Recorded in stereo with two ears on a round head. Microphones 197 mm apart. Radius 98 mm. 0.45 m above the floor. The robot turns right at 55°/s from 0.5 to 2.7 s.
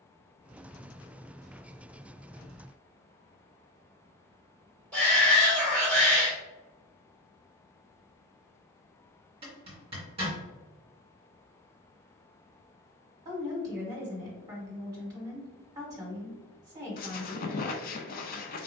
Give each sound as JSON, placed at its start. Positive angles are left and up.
{"t": 4.9, "sound": "a shout", "side_deg": 5, "distance_m": 1.3}
{"t": 9.4, "sound": "a zipper", "side_deg": -25, "distance_m": 1.5}
{"t": 13.2, "sound": "a woman speaking", "side_deg": -15, "distance_m": 1.5}
{"t": 17.0, "sound": "a squeak", "side_deg": 40, "distance_m": 0.5}